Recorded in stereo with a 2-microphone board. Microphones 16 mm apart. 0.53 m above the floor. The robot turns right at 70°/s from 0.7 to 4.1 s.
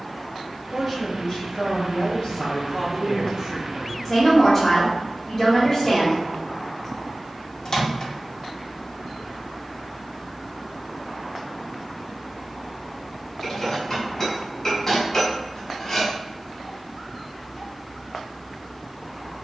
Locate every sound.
0.7 s a woman speaking: 15° left, 1.7 m; by 3.2 s 170° right, 1.7 m
2.2 s a man speaking: 175° right, 0.9 m; by 4.0 s 55° right, 0.9 m
4.0 s a woman speaking: 10° left (ahead or behind), 0.9 m; by 6.2 s 15° left (ahead or behind), 0.9 m
7.7 s a microwave: 35° left (ahead or behind), 0.6 m
13.4 s dishes clattering: 25° left (ahead or behind), 1.9 m